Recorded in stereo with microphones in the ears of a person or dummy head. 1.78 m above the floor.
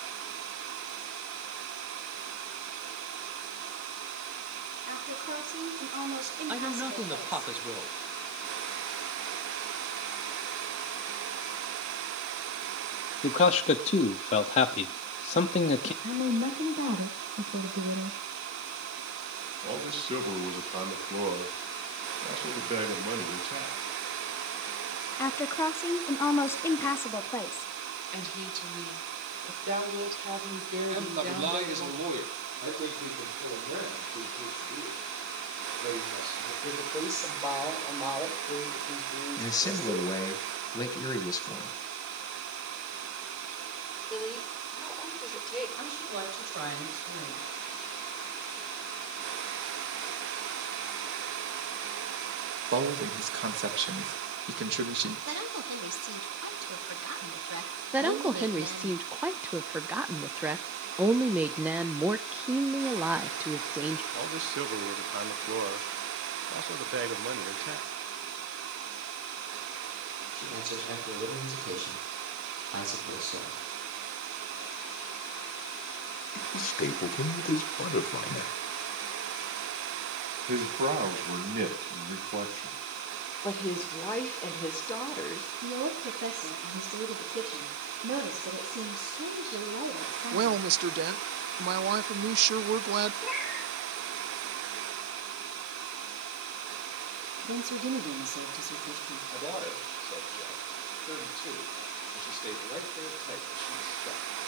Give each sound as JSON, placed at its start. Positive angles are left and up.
{"t": 4.9, "sound": "a woman speaking", "side_deg": -50, "distance_m": 5.5}
{"t": 6.5, "sound": "a man speaking", "side_deg": -5, "distance_m": 1.5}
{"t": 13.2, "sound": "a man speaking", "side_deg": 40, "distance_m": 0.8}
{"t": 16.0, "sound": "a woman speaking", "side_deg": -60, "distance_m": 2.0}
{"t": 19.6, "sound": "a man speaking", "side_deg": -30, "distance_m": 2.5}
{"t": 25.2, "sound": "a woman speaking", "side_deg": 20, "distance_m": 1.1}
{"t": 28.1, "sound": "a woman speaking", "side_deg": -50, "distance_m": 6.0}
{"t": 30.9, "sound": "a man speaking", "side_deg": -40, "distance_m": 4.0}
{"t": 32.6, "sound": "a man speaking", "side_deg": -50, "distance_m": 6.0}
{"t": 36.6, "sound": "a woman speaking", "side_deg": -20, "distance_m": 8.0}
{"t": 39.4, "sound": "a man speaking", "side_deg": 25, "distance_m": 2.5}
{"t": 44.1, "sound": "a woman speaking", "side_deg": 0, "distance_m": 5.0}
{"t": 45.8, "sound": "a woman speaking", "side_deg": -75, "distance_m": 7.0}
{"t": 52.7, "sound": "a man speaking", "side_deg": -60, "distance_m": 2.5}
{"t": 55.3, "sound": "a woman speaking", "side_deg": -80, "distance_m": 3.5}
{"t": 57.9, "sound": "a woman speaking", "side_deg": -5, "distance_m": 0.5}
{"t": 64.1, "sound": "a man speaking", "side_deg": -60, "distance_m": 1.2}
{"t": 70.3, "sound": "a man speaking", "side_deg": -70, "distance_m": 5.5}
{"t": 76.3, "sound": "a man speaking", "side_deg": 40, "distance_m": 1.1}
{"t": 80.5, "sound": "a man speaking", "side_deg": -50, "distance_m": 2.0}
{"t": 83.4, "sound": "a woman speaking", "side_deg": 15, "distance_m": 2.0}
{"t": 85.6, "sound": "a woman speaking", "side_deg": -70, "distance_m": 3.5}
{"t": 90.3, "sound": "a woman speaking", "side_deg": -50, "distance_m": 0.6}
{"t": 93.2, "sound": "a cat meowing", "side_deg": 5, "distance_m": 4.5}
{"t": 97.4, "sound": "a woman speaking", "side_deg": -75, "distance_m": 4.0}
{"t": 99.3, "sound": "a man speaking", "side_deg": -20, "distance_m": 4.5}